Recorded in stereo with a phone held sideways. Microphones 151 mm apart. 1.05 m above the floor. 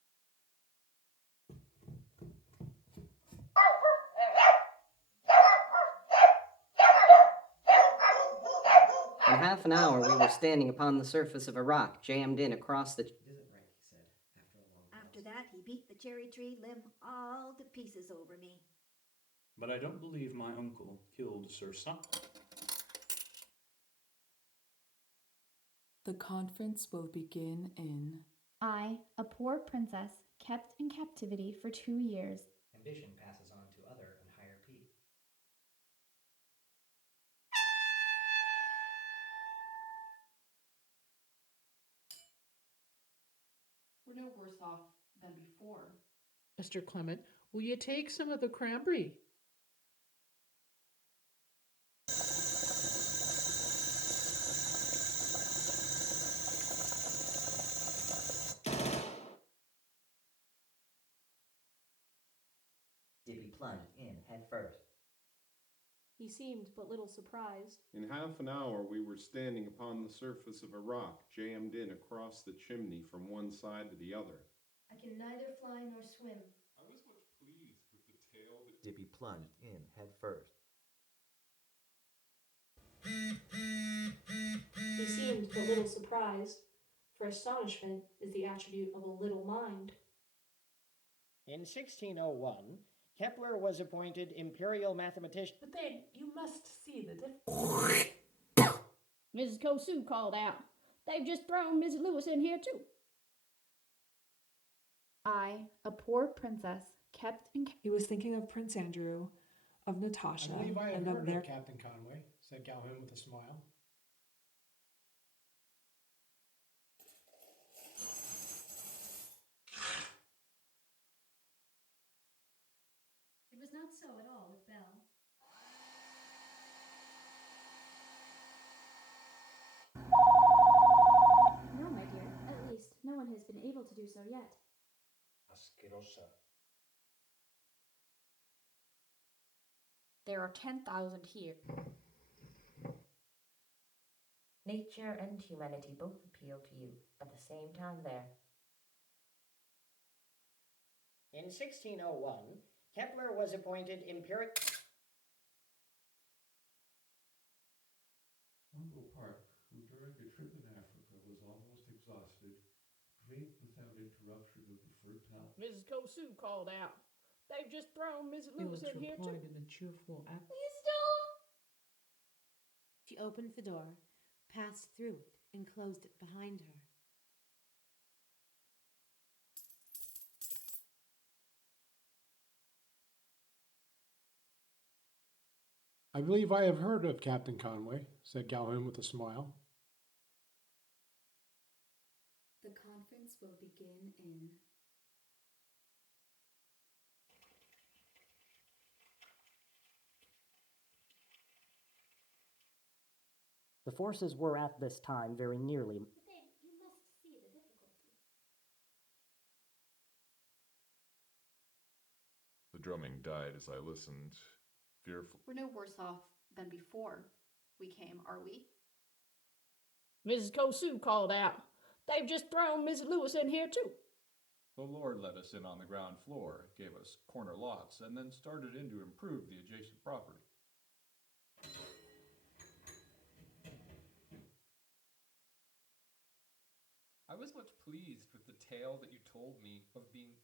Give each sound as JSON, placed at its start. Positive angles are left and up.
{"t": 1.5, "sound": "running footsteps", "side_deg": 45, "distance_m": 3.0}
{"t": 3.6, "sound": "a dog barking", "side_deg": 40, "distance_m": 1.5}
{"t": 9.3, "sound": "a man speaking", "side_deg": 5, "distance_m": 1.2}
{"t": 13.2, "sound": "a man speaking", "side_deg": 75, "distance_m": 5.5}
{"t": 14.9, "sound": "a woman speaking", "side_deg": 5, "distance_m": 2.0}
{"t": 19.6, "sound": "a man speaking", "side_deg": 70, "distance_m": 1.8}
{"t": 22.0, "sound": "a dropped coin", "side_deg": -25, "distance_m": 0.5}
{"t": 26.1, "sound": "a woman speaking", "side_deg": 30, "distance_m": 0.7}
{"t": 28.6, "sound": "a woman speaking", "side_deg": -40, "distance_m": 1.1}
{"t": 32.7, "sound": "a man speaking", "side_deg": 55, "distance_m": 4.5}
{"t": 37.5, "sound": "a trumpet", "side_deg": 55, "distance_m": 2.5}
{"t": 42.1, "sound": "a bell", "side_deg": 45, "distance_m": 5.0}
{"t": 44.1, "sound": "a woman speaking", "side_deg": 45, "distance_m": 7.5}
{"t": 46.6, "sound": "a woman speaking", "side_deg": 70, "distance_m": 0.6}
{"t": 52.1, "sound": "boiling", "side_deg": -45, "distance_m": 1.0}
{"t": 58.6, "sound": "a gunshot", "side_deg": 45, "distance_m": 1.1}
{"t": 63.3, "sound": "a man speaking", "side_deg": 20, "distance_m": 3.5}
{"t": 66.2, "sound": "a woman speaking", "side_deg": -30, "distance_m": 0.9}
{"t": 67.9, "sound": "a man speaking", "side_deg": 0, "distance_m": 1.3}
{"t": 74.9, "sound": "a woman speaking", "side_deg": 55, "distance_m": 6.0}
{"t": 76.8, "sound": "a man speaking", "side_deg": 60, "distance_m": 8.5}
{"t": 78.8, "sound": "a man speaking", "side_deg": -25, "distance_m": 0.8}
{"t": 82.8, "sound": "a phone buzzing", "side_deg": 0, "distance_m": 3.5}
{"t": 85.0, "sound": "a woman speaking", "side_deg": 55, "distance_m": 4.0}
{"t": 91.5, "sound": "a man speaking", "side_deg": 50, "distance_m": 0.8}
{"t": 95.6, "sound": "a woman speaking", "side_deg": 5, "distance_m": 4.0}
{"t": 97.5, "sound": "throat clearing", "side_deg": 15, "distance_m": 0.8}
{"t": 99.3, "sound": "a woman speaking", "side_deg": -40, "distance_m": 0.6}
{"t": 105.2, "sound": "a woman speaking", "side_deg": -25, "distance_m": 0.6}
{"t": 107.8, "sound": "a woman speaking", "side_deg": 50, "distance_m": 1.0}
{"t": 110.4, "sound": "a man speaking", "side_deg": 75, "distance_m": 2.0}
{"t": 117.0, "sound": "a dropped coin", "side_deg": 65, "distance_m": 6.5}
{"t": 119.7, "sound": "tearing paper", "side_deg": -5, "distance_m": 3.5}
{"t": 123.5, "sound": "a woman speaking", "side_deg": 75, "distance_m": 8.5}
{"t": 125.4, "sound": "a hair dryer", "side_deg": 20, "distance_m": 4.0}
{"t": 129.9, "sound": "a phone ringing", "side_deg": -20, "distance_m": 0.6}
{"t": 131.7, "sound": "a woman speaking", "side_deg": 25, "distance_m": 1.9}
{"t": 135.5, "sound": "a man speaking", "side_deg": 45, "distance_m": 2.5}
{"t": 140.3, "sound": "a woman speaking", "side_deg": -30, "distance_m": 0.9}
{"t": 141.6, "sound": "a crack", "side_deg": 70, "distance_m": 0.6}
{"t": 144.7, "sound": "a woman speaking", "side_deg": 0, "distance_m": 4.0}
{"t": 151.3, "sound": "a man speaking", "side_deg": 60, "distance_m": 2.5}
{"t": 154.6, "sound": "a camera shutter", "side_deg": 10, "distance_m": 1.7}
{"t": 158.7, "sound": "a man speaking", "side_deg": 55, "distance_m": 6.0}
{"t": 165.6, "sound": "a woman speaking", "side_deg": -40, "distance_m": 0.7}
{"t": 168.6, "sound": "a woman speaking", "side_deg": 75, "distance_m": 1.3}
{"t": 170.5, "sound": "crying", "side_deg": 25, "distance_m": 3.5}
{"t": 173.1, "sound": "a woman speaking", "side_deg": 60, "distance_m": 1.1}
{"t": 179.6, "sound": "a dropped coin", "side_deg": 5, "distance_m": 2.5}
{"t": 186.1, "sound": "a man speaking", "side_deg": -35, "distance_m": 0.7}
{"t": 192.6, "sound": "a woman speaking", "side_deg": 80, "distance_m": 3.5}
{"t": 197.3, "sound": "crumpling", "side_deg": 45, "distance_m": 9.5}
{"t": 203.9, "sound": "a man speaking", "side_deg": 30, "distance_m": 0.5}
{"t": 206.2, "sound": "a woman speaking", "side_deg": 45, "distance_m": 9.5}
{"t": 212.7, "sound": "a man speaking", "side_deg": 10, "distance_m": 0.7}
{"t": 215.5, "sound": "a woman speaking", "side_deg": 5, "distance_m": 2.5}
{"t": 220.2, "sound": "a woman speaking", "side_deg": 35, "distance_m": 0.5}
{"t": 224.8, "sound": "a man speaking", "side_deg": -30, "distance_m": 1.3}
{"t": 231.6, "sound": "a bell", "side_deg": 55, "distance_m": 7.0}
{"t": 237.3, "sound": "a man speaking", "side_deg": -35, "distance_m": 1.2}